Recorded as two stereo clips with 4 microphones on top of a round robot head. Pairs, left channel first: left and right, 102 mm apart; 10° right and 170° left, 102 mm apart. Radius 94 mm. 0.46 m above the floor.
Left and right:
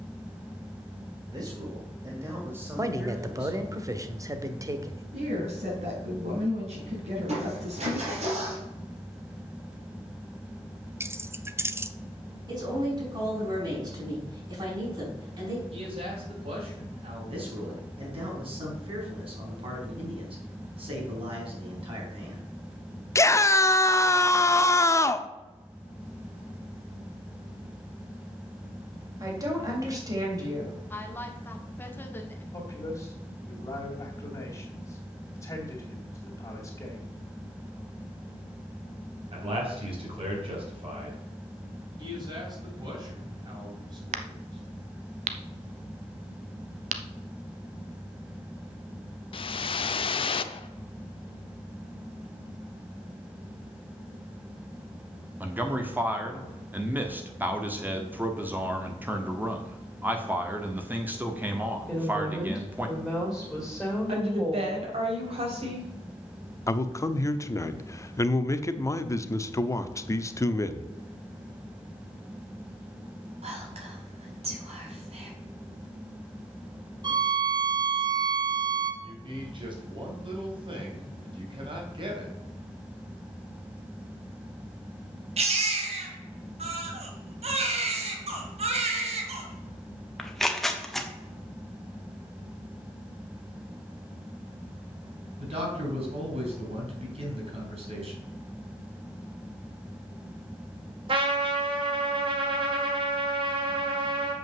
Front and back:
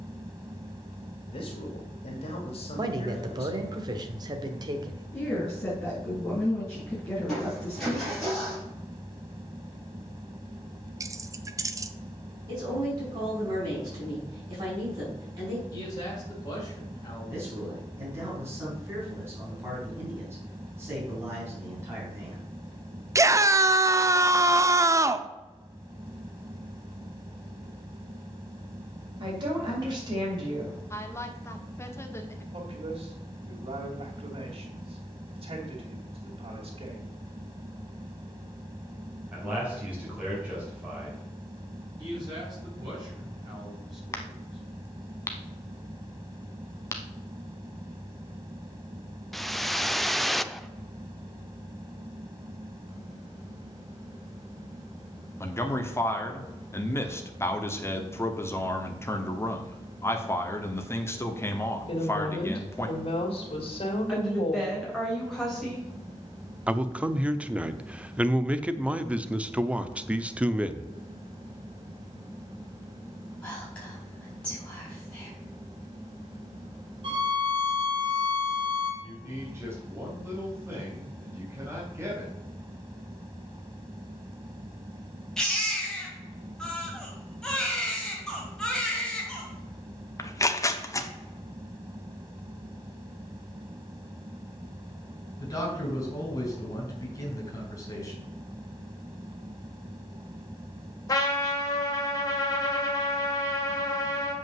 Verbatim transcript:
This rule, endowed with some finding that the Baudin provisions had been taken. Here, said that good woman when she could get her up to speak. It's only to call the mermaids to me if I need them, and they... He has asked the question. How this ruling, endowed with some fearfulness on the part of the Indians, saved the lives of the entire band. I don't understand you. I like that better than... The populace, with loud acclamations, attended him to the palace gate. At last he is declared justified. He has asked the question, how speaks. Montgomery fired and missed, bowed his head, threw up his arm, and turned to run. I fired, and the thing still came off. In fired again, point. The mouse was sound under the bed, are you, hussy? I will come here tonight, and will make it my business to watch these two men. Welcome to our fair. You need just one little thing, and you cannot get it. The doctor was always the one to begin the conversation.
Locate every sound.
1.3 s a man speaking: 40° right, 2 m; by 3.8 s 5° right, 2.5 m
2.8 s a man speaking: 145° right, 1.3 m
5.1 s a woman speaking: 80° right, 5 m
7.2 s crushing: 95° right, 5 m
11.0 s keys jangling: 145° right, 0.7 m
12.5 s a woman speaking: 130° right, 5.5 m
15.7 s a man speaking: 70° right, 3 m
17.2 s a man speaking: 120° right, 4 m
23.1 s a scream: 130° left, 0.9 m
29.2 s a woman speaking: 140° right, 3.5 m
30.9 s a woman speaking: 35° left, 1.5 m
32.5 s a man speaking: 145° left, 2.5 m
39.3 s a man speaking: 110° right, 4 m
42.0 s a man speaking: 130° right, 6 m
44.1 s a crack: 80° right, 0.5 m
49.3 s a whoosh: 80° left, 0.7 m
55.4 s a man speaking: 40° right, 1.5 m
61.9 s a woman speaking: straight ahead, 2.5 m
64.1 s a woman speaking: 95° right, 3.5 m
66.7 s a man speaking: 105° left, 0.8 m
73.4 s whispering: 90° right, 4.5 m
77.0 s a violin: 135° right, 1.5 m
79.0 s a man speaking: 120° right, 3.5 m
85.4 s a baby crying: 90° right, 2.0 m
90.2 s tearing paper: 5° left, 1.1 m
95.4 s a man speaking: 70° right, 4 m
101.1 s a trumpet: 60° right, 2 m